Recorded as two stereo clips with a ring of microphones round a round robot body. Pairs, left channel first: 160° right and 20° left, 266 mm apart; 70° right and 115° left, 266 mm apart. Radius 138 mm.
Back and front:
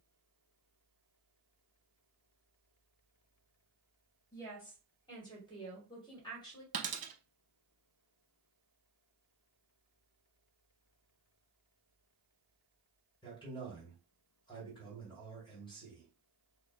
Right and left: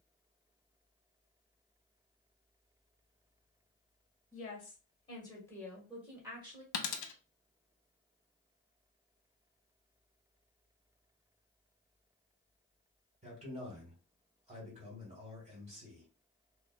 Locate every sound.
4.3 s a woman speaking: 90° right, 1.4 m; by 6.6 s 150° left, 1.2 m
6.7 s a dropped coin: 40° right, 0.6 m
13.2 s a man speaking: 150° left, 1.7 m